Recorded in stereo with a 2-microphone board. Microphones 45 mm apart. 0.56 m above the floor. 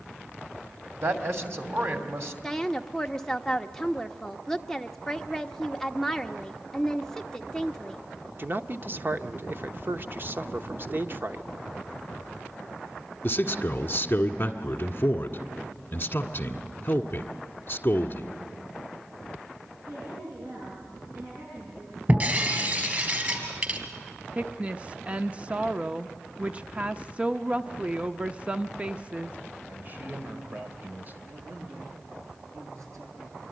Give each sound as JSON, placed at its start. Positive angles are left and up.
{"t": 1.0, "sound": "a man speaking", "side_deg": -55, "distance_m": 2.5}
{"t": 2.4, "sound": "a woman speaking", "side_deg": 10, "distance_m": 1.0}
{"t": 8.4, "sound": "a man speaking", "side_deg": -50, "distance_m": 1.0}
{"t": 13.2, "sound": "a man speaking", "side_deg": 45, "distance_m": 1.5}
{"t": 19.9, "sound": "a woman speaking", "side_deg": -85, "distance_m": 9.0}
{"t": 22.1, "sound": "breaking glass", "side_deg": -40, "distance_m": 3.5}
{"t": 24.4, "sound": "a woman speaking", "side_deg": -30, "distance_m": 0.7}
{"t": 29.7, "sound": "a man speaking", "side_deg": -40, "distance_m": 2.5}
{"t": 31.2, "sound": "a man speaking", "side_deg": -80, "distance_m": 8.5}